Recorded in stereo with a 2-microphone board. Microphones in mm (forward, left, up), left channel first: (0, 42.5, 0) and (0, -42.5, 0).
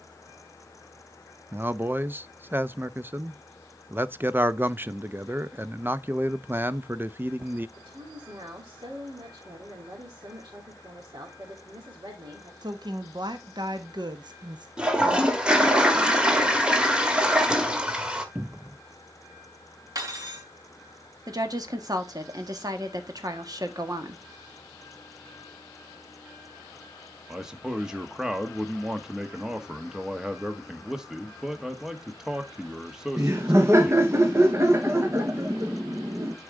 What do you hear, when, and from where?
1.5 s a man speaking: 25° right (ahead or behind), 0.5 m
7.8 s a woman speaking: 60° right (ahead or behind), 3 m
12.6 s a woman speaking: 55° right (ahead or behind), 1.0 m
14.8 s a toilet flushing: 10° right (ahead or behind), 1.6 m
18.4 s a cupboard door: 20° right (ahead or behind), 0.6 m
19.9 s cutlery clinking: 50° right (ahead or behind), 3 m
21.3 s a woman speaking: 45° right (ahead or behind), 1.5 m
27.3 s a man speaking: 5° right (ahead or behind), 1.1 m
33.2 s laughter: 30° right (ahead or behind), 0.9 m